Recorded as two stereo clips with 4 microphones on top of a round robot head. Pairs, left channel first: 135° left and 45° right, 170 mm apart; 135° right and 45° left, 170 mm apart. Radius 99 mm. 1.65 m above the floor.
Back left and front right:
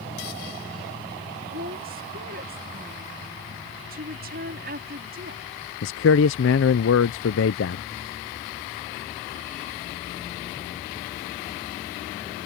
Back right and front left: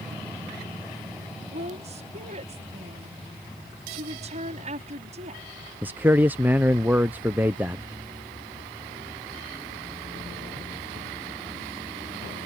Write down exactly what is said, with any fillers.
Will spirits come to return after death? His courteous manner and words forbade that.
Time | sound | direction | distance
1.5 | a woman speaking | 10° right | ?
5.8 | a man speaking | 125° left | ?